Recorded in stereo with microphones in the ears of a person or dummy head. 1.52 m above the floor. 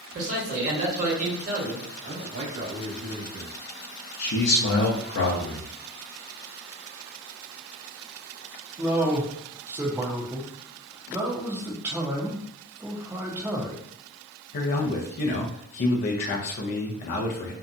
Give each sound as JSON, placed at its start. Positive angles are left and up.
{"t": 0.1, "sound": "a man speaking", "side_deg": -45, "distance_m": 1.2}
{"t": 2.0, "sound": "a man speaking", "side_deg": -85, "distance_m": 1.2}
{"t": 4.2, "sound": "a man speaking", "side_deg": 70, "distance_m": 0.6}
{"t": 8.8, "sound": "a man speaking", "side_deg": -10, "distance_m": 0.6}
{"t": 14.5, "sound": "a man speaking", "side_deg": 45, "distance_m": 0.6}